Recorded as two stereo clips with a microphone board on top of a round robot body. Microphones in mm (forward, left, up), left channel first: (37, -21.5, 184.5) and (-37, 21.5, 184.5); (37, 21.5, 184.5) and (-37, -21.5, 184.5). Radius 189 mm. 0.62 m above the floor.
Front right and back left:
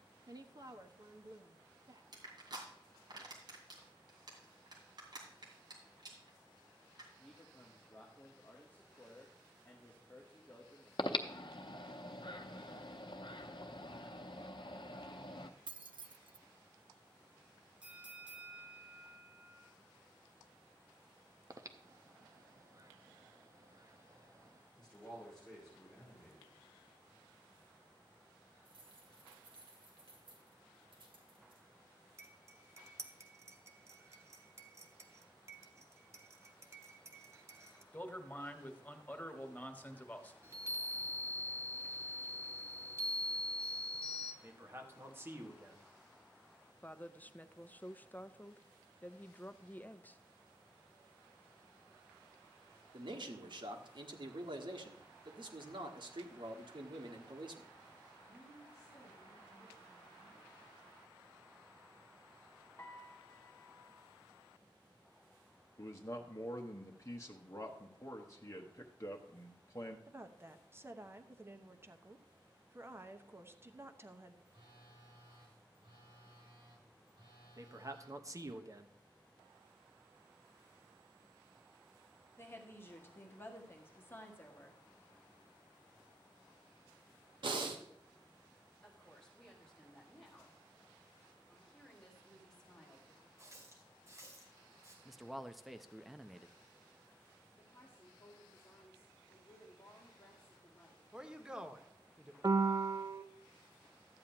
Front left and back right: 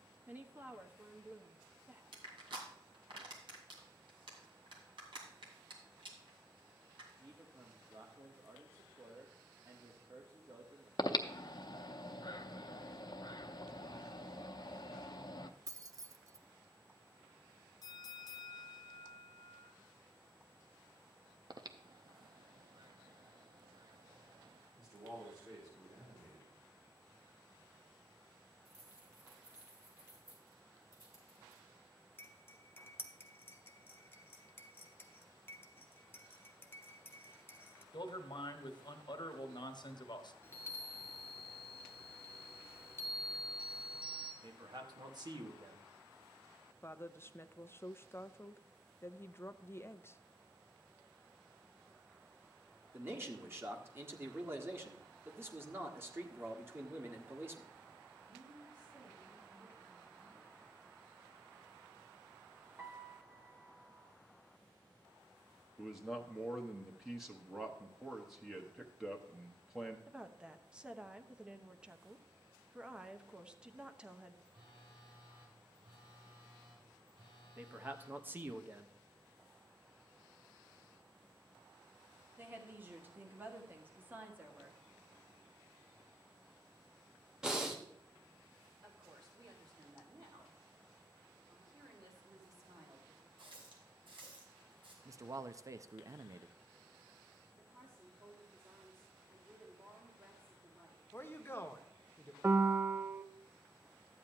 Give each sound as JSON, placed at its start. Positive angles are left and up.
{"t": 0.3, "sound": "a woman speaking", "azimuth_deg": 150, "distance_m": 1.3}
{"t": 2.1, "sound": "crushing", "azimuth_deg": -175, "distance_m": 2.5}
{"t": 7.2, "sound": "a man speaking", "azimuth_deg": -95, "distance_m": 1.4}
{"t": 11.0, "sound": "breathing", "azimuth_deg": -5, "distance_m": 0.8}
{"t": 15.7, "sound": "keys jangling", "azimuth_deg": 165, "distance_m": 0.7}
{"t": 17.8, "sound": "a bell", "azimuth_deg": 75, "distance_m": 0.7}
{"t": 21.5, "sound": "breathing", "azimuth_deg": -170, "distance_m": 1.0}
{"t": 24.7, "sound": "a man speaking", "azimuth_deg": -115, "distance_m": 5.0}
{"t": 28.6, "sound": "keys jangling", "azimuth_deg": 160, "distance_m": 3.0}
{"t": 32.2, "sound": "cutlery clinking", "azimuth_deg": 95, "distance_m": 0.8}
{"t": 37.9, "sound": "a man speaking", "azimuth_deg": 40, "distance_m": 1.5}
{"t": 40.4, "sound": "a chime", "azimuth_deg": 90, "distance_m": 0.8}
{"t": 44.4, "sound": "a man speaking", "azimuth_deg": -150, "distance_m": 1.9}
{"t": 46.8, "sound": "a woman speaking", "azimuth_deg": 20, "distance_m": 0.7}
{"t": 52.9, "sound": "a man speaking", "azimuth_deg": 150, "distance_m": 1.7}
{"t": 58.2, "sound": "a woman speaking", "azimuth_deg": -130, "distance_m": 5.0}
{"t": 62.8, "sound": "a piano", "azimuth_deg": -90, "distance_m": 2.5}
{"t": 65.8, "sound": "a man speaking", "azimuth_deg": -65, "distance_m": 1.2}
{"t": 70.1, "sound": "a woman speaking", "azimuth_deg": 145, "distance_m": 1.1}
{"t": 74.5, "sound": "a phone buzzing", "azimuth_deg": 180, "distance_m": 4.0}
{"t": 77.5, "sound": "a man speaking", "azimuth_deg": 155, "distance_m": 1.2}
{"t": 82.4, "sound": "a woman speaking", "azimuth_deg": -85, "distance_m": 1.7}
{"t": 87.4, "sound": "breathing", "azimuth_deg": 125, "distance_m": 0.8}
{"t": 88.8, "sound": "a woman speaking", "azimuth_deg": -115, "distance_m": 4.0}
{"t": 93.4, "sound": "a running tap", "azimuth_deg": -155, "distance_m": 2.5}
{"t": 95.0, "sound": "a man speaking", "azimuth_deg": -120, "distance_m": 0.7}
{"t": 97.6, "sound": "a woman speaking", "azimuth_deg": -90, "distance_m": 1.9}
{"t": 101.1, "sound": "a man speaking", "azimuth_deg": 75, "distance_m": 1.3}
{"t": 102.4, "sound": "a piano", "azimuth_deg": 160, "distance_m": 0.7}